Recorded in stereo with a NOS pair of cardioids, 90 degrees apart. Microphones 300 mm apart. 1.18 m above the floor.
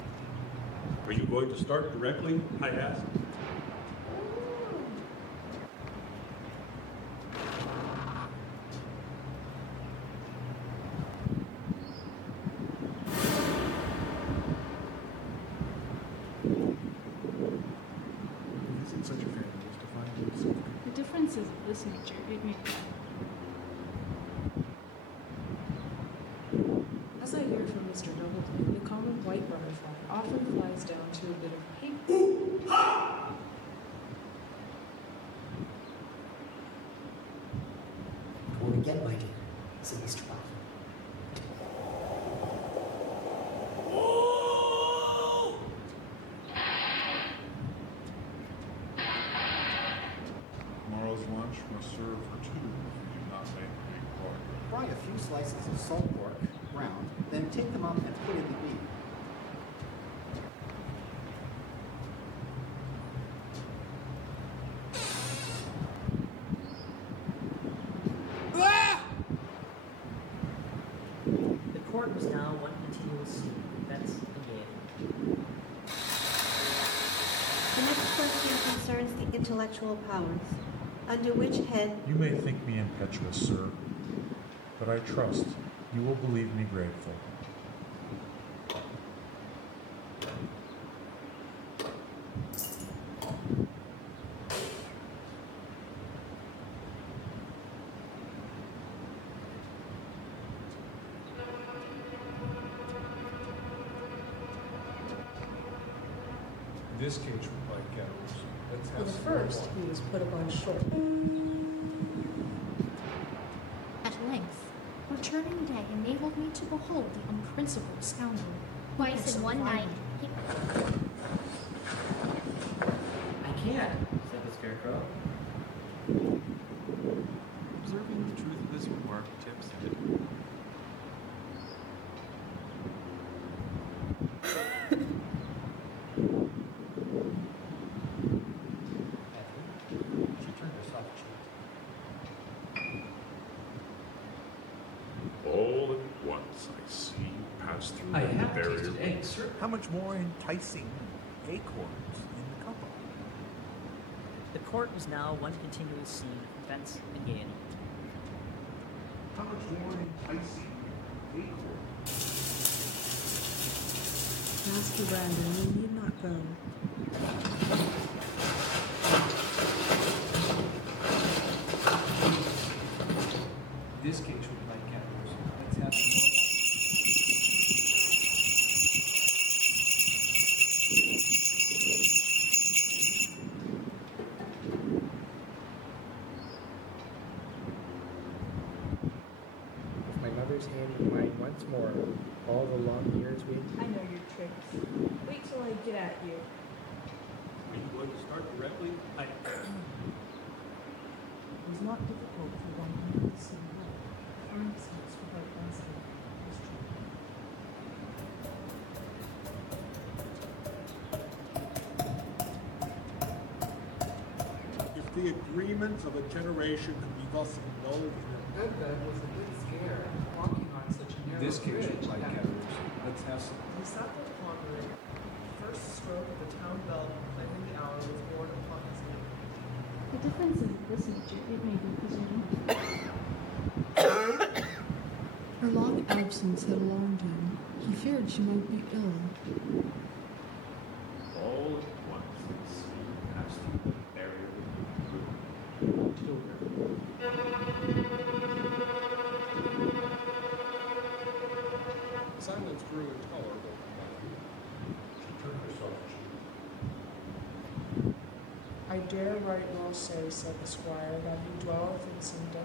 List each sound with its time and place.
1.0 s a man speaking: 40° left, 1.0 m; by 3.0 s 45° left, 3 m
4.0 s a cat meowing: 45° left, 1.8 m
7.3 s an explosion: 60° left, 0.6 m
13.1 s a whoosh: 50° left, 1.0 m
18.7 s a man speaking: 45° left, 1.4 m
20.9 s a woman speaking: 70° left, 1.0 m
22.6 s a clap: 50° left, 4.5 m
27.2 s a woman speaking: 55° left, 1.8 m
32.1 s a shout: 55° left, 2.0 m
38.5 s a man speaking: 65° left, 3 m
41.5 s boiling: 65° left, 3.5 m
43.9 s a scream: 70° left, 1.1 m
46.5 s dishes clattering: 25° left, 1.4 m
50.9 s a man speaking: 25° left, 1.1 m
54.7 s a man speaking: 55° left, 1.5 m
59.6 s running footsteps: 65° left, 4 m
64.9 s a cupboard door: 60° left, 3 m
68.5 s a scream: 30° left, 0.9 m
71.7 s a man speaking: 40° left, 1.3 m
75.9 s sawing: 40° left, 1.4 m
77.8 s a woman speaking: 55° left, 1.4 m
82.0 s a man speaking: 40° right, 0.7 m
88.7 s chopping: 55° left, 4 m
92.5 s a dropped coin: 50° left, 1.7 m
94.5 s a snare drum: 55° left, 2.5 m
101.3 s a violin: 65° left, 5.5 m
106.9 s a man speaking: 50° left, 2 m
109.0 s a woman speaking: 45° left, 1.7 m
110.9 s a piano: 60° left, 3.5 m
114.0 s a woman speaking: 65° left, 1.1 m
119.0 s a woman speaking: 65° left, 1.3 m
120.4 s footsteps: 60° left, 4.5 m
123.4 s a man speaking: 55° left, 5 m
127.8 s a man speaking: 65° right, 0.9 m
134.4 s laughter: 50° right, 0.7 m
137.3 s a thud: 60° left, 5.5 m
139.3 s a man speaking: 50° left, 2.5 m
142.8 s a piano: 25° left, 1.1 m
145.4 s a man speaking: 45° left, 1.1 m
148.1 s a man speaking: 60° left, 4.5 m
149.6 s a man speaking: 10° right, 0.7 m
154.5 s a man speaking: 65° left, 0.5 m
159.3 s a man speaking: 65° left, 1.7 m
162.1 s frying: 60° left, 2.5 m
164.7 s a woman speaking: 40° left, 0.8 m
167.1 s a zipper: 65° left, 3 m
173.9 s a man speaking: 50° left, 2.5 m
175.9 s a bell: 20° right, 0.6 m
184.2 s tapping: 55° left, 1.4 m
190.1 s a man speaking: 50° right, 0.6 m
193.8 s a woman speaking: 35° left, 1.0 m
197.7 s a man speaking: 65° left, 2.5 m
199.4 s throat clearing: 20° left, 1.0 m
201.5 s a woman speaking: 70° left, 0.9 m
208.2 s tapping: 65° left, 2.5 m
214.9 s a man speaking: 50° left, 0.9 m
218.5 s a woman speaking: 70° left, 4 m
221.3 s a man speaking: 65° left, 1.9 m
223.7 s a woman speaking: 50° left, 2.5 m
230.1 s a woman speaking: 70° left, 0.7 m
232.7 s a cough: 5° right, 0.6 m
235.6 s a woman speaking: 55° right, 0.7 m
241.3 s a man speaking: 70° left, 1.0 m
247.2 s a violin: 45° left, 2 m
252.4 s a man speaking: 45° left, 1.5 m
253.9 s a man speaking: 65° left, 4.5 m
258.9 s a woman speaking: 40° left, 1.7 m